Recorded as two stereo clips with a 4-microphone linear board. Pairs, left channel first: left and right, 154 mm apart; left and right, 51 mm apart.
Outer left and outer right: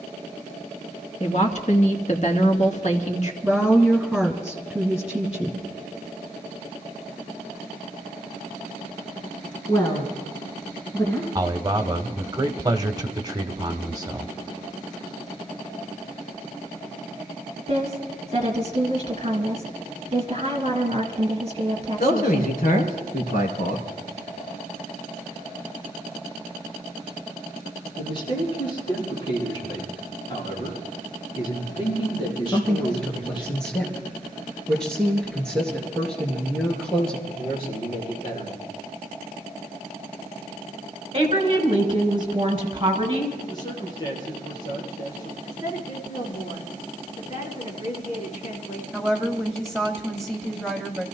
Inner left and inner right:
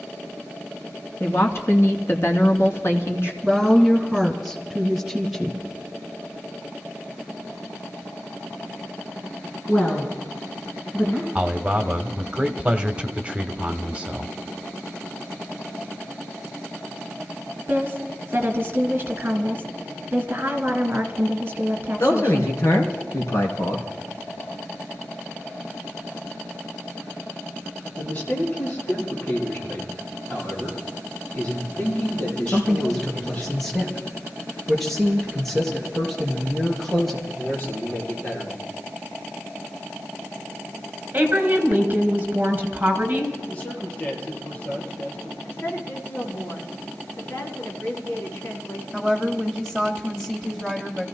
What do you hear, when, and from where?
1.2 s a woman speaking: 50° left (ahead or behind), 2.5 m
3.4 s a woman speaking: 5° right (ahead or behind), 1.9 m
9.7 s a woman speaking: 20° left (ahead or behind), 3 m
11.3 s a man speaking: 25° right (ahead or behind), 1.0 m
17.7 s a woman speaking: 40° right (ahead or behind), 3 m
22.0 s a man speaking: 65° left (ahead or behind), 3.5 m
28.0 s a man speaking: 30° left (ahead or behind), 7.5 m
32.5 s a man speaking: 5° left (ahead or behind), 3.5 m
37.3 s a man speaking: 35° left (ahead or behind), 7 m
41.1 s a woman speaking: 35° right (ahead or behind), 3.5 m
43.5 s a man speaking: 30° left (ahead or behind), 5 m
45.5 s a woman speaking: 50° left (ahead or behind), 5.5 m
48.9 s a woman speaking: centre (ahead or behind), 1.1 m